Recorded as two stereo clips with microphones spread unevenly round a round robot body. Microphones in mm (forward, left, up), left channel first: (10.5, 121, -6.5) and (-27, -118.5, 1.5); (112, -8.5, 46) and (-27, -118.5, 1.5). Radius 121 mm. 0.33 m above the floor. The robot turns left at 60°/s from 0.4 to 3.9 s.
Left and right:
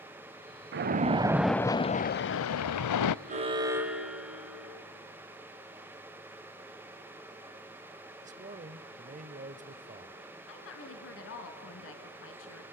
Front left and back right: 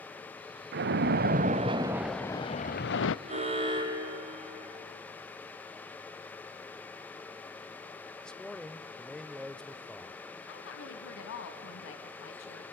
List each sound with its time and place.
0.7 s a splash: 145° right, 0.6 m; by 3.1 s 70° left, 0.6 m
3.2 s an alarm: 150° right, 2.5 m; by 4.8 s 175° left, 2.5 m
8.2 s a man speaking: 65° right, 1.5 m
10.5 s a woman speaking: 45° left, 3.5 m